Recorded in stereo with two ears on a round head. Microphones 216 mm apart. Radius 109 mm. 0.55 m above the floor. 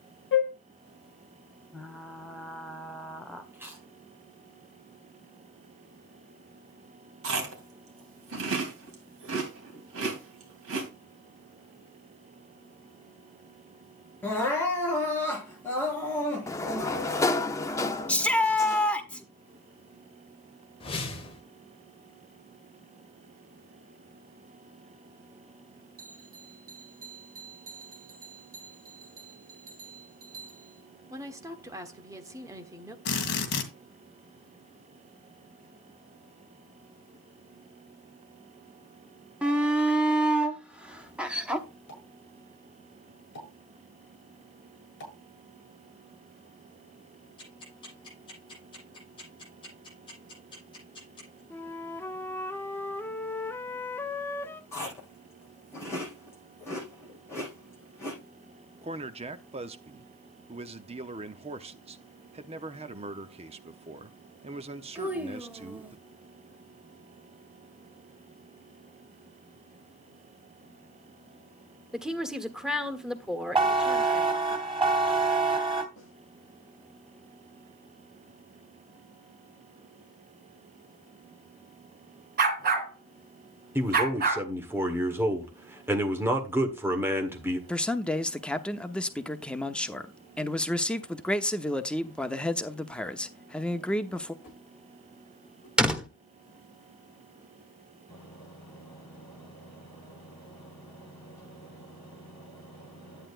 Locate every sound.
0.3 s a flute: 45° left (ahead or behind), 0.7 m
1.7 s frying: centre (ahead or behind), 1.1 m
3.5 s chewing: 10° right (ahead or behind), 3.5 m
7.2 s chewing: 55° right (ahead or behind), 3 m
14.2 s crying: 10° left (ahead or behind), 7 m
16.5 s a sliding door: 15° left (ahead or behind), 0.8 m
18.1 s a shout: 5° left (ahead or behind), 1.7 m
20.8 s a whoosh: 20° left (ahead or behind), 1.5 m
26.0 s a bell: 35° right (ahead or behind), 4.5 m
31.1 s a woman speaking: 15° right (ahead or behind), 1.3 m
33.0 s a drill: 45° left (ahead or behind), 1.9 m
39.4 s a shout: 5° right (ahead or behind), 1.2 m
41.9 s a pop: 45° left (ahead or behind), 8 m
47.4 s ticking: 20° left (ahead or behind), 10 m
51.5 s a flute: 10° left (ahead or behind), 0.5 m
54.7 s chewing: 10° left (ahead or behind), 9.5 m
58.8 s a man speaking: 25° right (ahead or behind), 0.8 m
65.0 s a child speaking: 5° right (ahead or behind), 1.4 m
71.9 s a woman speaking: centre (ahead or behind), 1.4 m
73.5 s a buzzer: 20° right (ahead or behind), 2 m
76.0 s a snare drum: 30° left (ahead or behind), 9 m
82.4 s a dog barking: 35° right (ahead or behind), 2.5 m
83.8 s a man speaking: 10° right (ahead or behind), 1.7 m
87.7 s a man speaking: 5° left (ahead or behind), 0.8 m
94.4 s a whoosh: 35° left (ahead or behind), 9 m
95.8 s a door slam: 5° right (ahead or behind), 1.2 m
98.1 s a microwave: 10° left (ahead or behind), 9.5 m